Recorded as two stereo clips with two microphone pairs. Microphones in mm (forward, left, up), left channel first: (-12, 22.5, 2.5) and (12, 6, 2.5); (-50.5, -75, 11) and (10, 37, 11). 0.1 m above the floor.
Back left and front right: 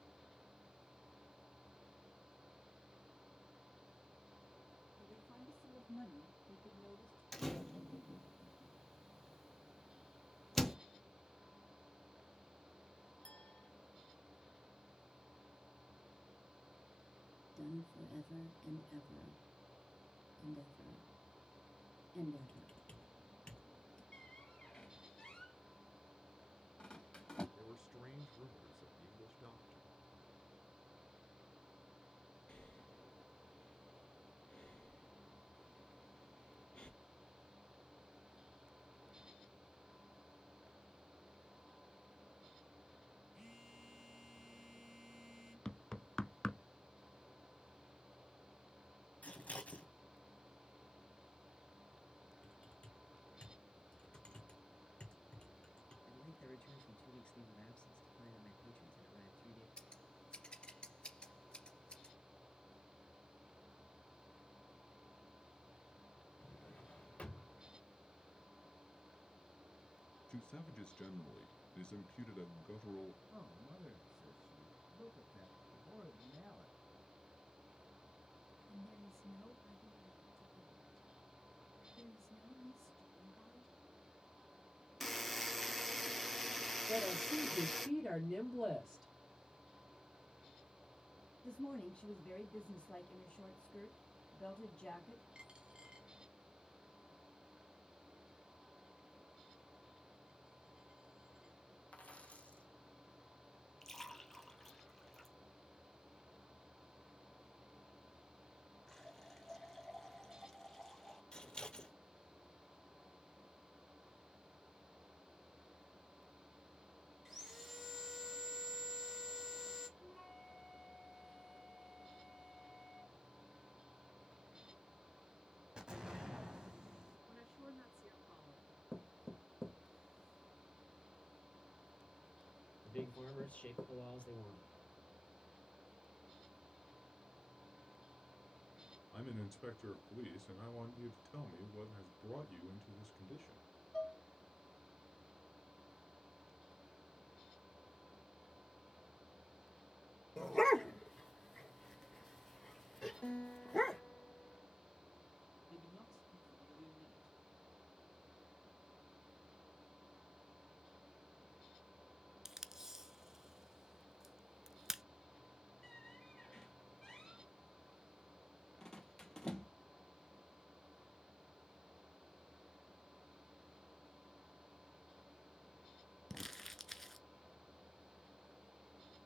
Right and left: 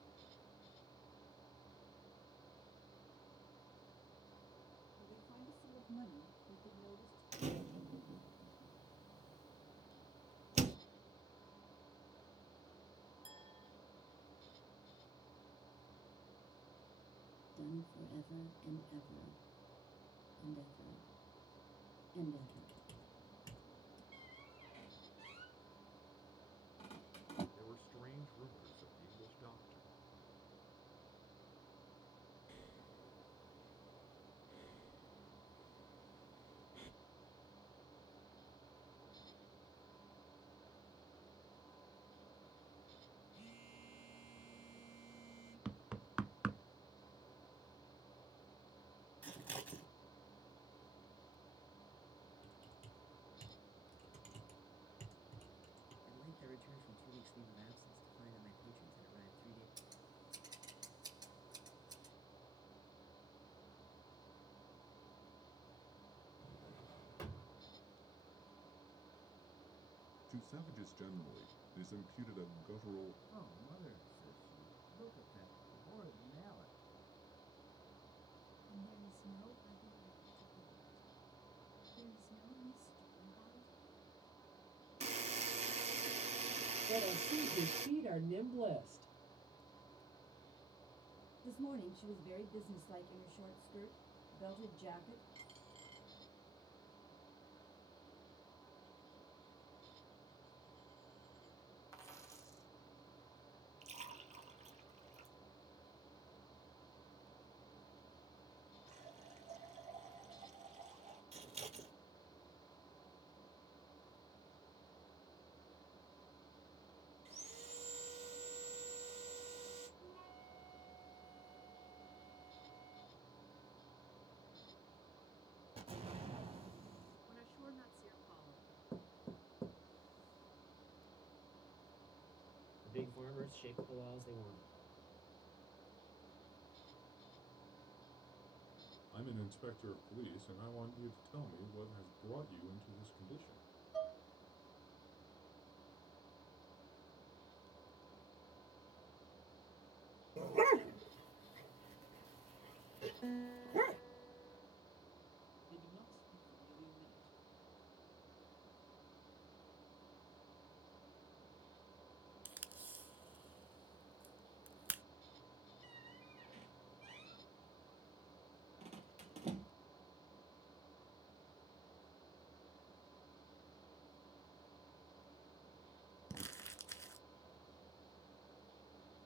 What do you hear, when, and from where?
5.0 s a woman speaking: 140° right, 2.0 m; by 7.2 s 175° right, 3 m
7.3 s a door slam: 60° left, 1.8 m
13.2 s a clink: 100° left, 2.5 m
17.6 s a woman speaking: 120° right, 3 m
22.5 s typing on a keyboard: 170° right, 2.5 m
24.1 s a squeak: 155° right, 3 m
27.6 s a man speaking: 70° right, 1.3 m
32.5 s breathing: straight behind, 2 m
43.4 s a phone buzzing: 120° right, 2 m
45.6 s knocking: 135° left, 0.8 m
49.2 s scissors: 165° left, 2.5 m
52.4 s typing on a keyboard: 90° left, 2.5 m
56.1 s a man speaking: 130° left, 1.8 m
59.8 s scissors: 105° left, 1.9 m
66.4 s a drawer: straight behind, 2.5 m
70.3 s a man speaking: 110° left, 1.3 m
73.3 s a man speaking: 65° right, 1.7 m
78.7 s a woman speaking: 145° right, 1.7 m
85.0 s a buzzer: 55° left, 2.0 m
86.9 s a woman speaking: 45° left, 3 m
91.4 s a woman speaking: straight behind, 3 m
95.3 s a dropped coin: 20° left, 1.6 m
101.9 s a dropped coin: 175° left, 1.6 m
103.8 s a splash: 65° left, 1.4 m
108.9 s a running tap: 65° left, 1.8 m
111.3 s scissors: 85° left, 3 m
117.2 s sawing: 40° left, 3.5 m
120.0 s a flute: 135° right, 1.9 m
125.8 s an explosion: 20° left, 1.7 m
127.3 s a woman speaking: 30° right, 1.1 m
128.9 s knocking: 160° right, 1.1 m
132.8 s a man speaking: 170° left, 2.5 m
139.1 s a man speaking: 135° right, 2 m
143.9 s dishes clattering: 160° left, 1.0 m
150.4 s a dog barking: 70° left, 1.1 m
153.2 s a guitar: 170° left, 2.5 m
155.7 s a man speaking: 35° left, 3 m
162.4 s tape being pulled: 5° left, 0.6 m
165.8 s a squeak: 75° left, 2 m
176.3 s crumpling: 145° right, 1.0 m